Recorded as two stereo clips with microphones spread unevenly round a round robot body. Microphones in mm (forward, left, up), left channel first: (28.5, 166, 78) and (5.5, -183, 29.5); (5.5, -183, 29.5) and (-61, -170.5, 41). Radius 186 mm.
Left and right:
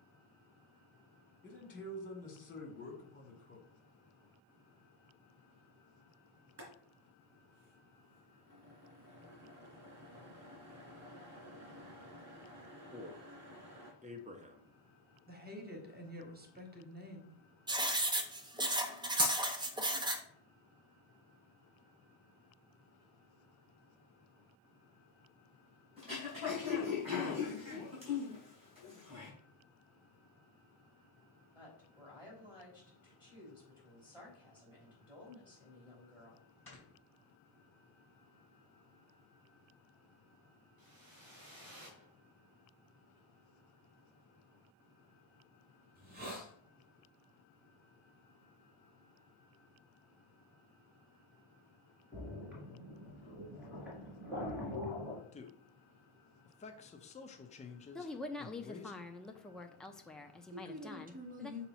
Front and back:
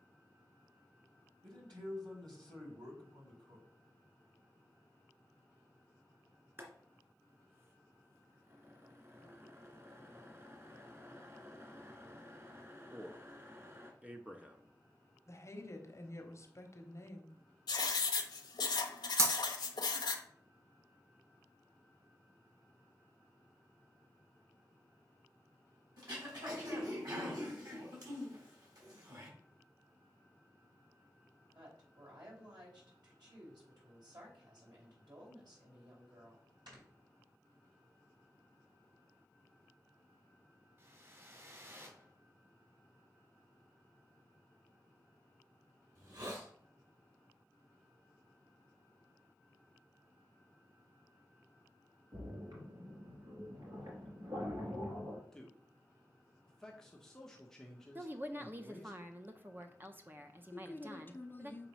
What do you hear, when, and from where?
1.4 s a man speaking: 155° left, 2.5 m
6.6 s boiling: 140° right, 2.5 m
12.9 s a man speaking: 120° right, 0.8 m
15.3 s a woman speaking: 40° right, 1.3 m
17.7 s writing: 15° right, 0.6 m
19.2 s breaking glass: 175° right, 1.0 m
26.0 s throat clearing: 165° right, 3.5 m
31.6 s a woman speaking: 175° right, 4 m
36.7 s snoring: 170° left, 3 m
40.8 s a whoosh: 140° right, 2.5 m
46.0 s a hiss: 160° right, 3.5 m
52.1 s a splash: straight behind, 2.5 m
55.3 s a man speaking: 25° left, 0.8 m
58.0 s a woman speaking: 165° right, 0.6 m
60.5 s a woman speaking: 45° right, 0.9 m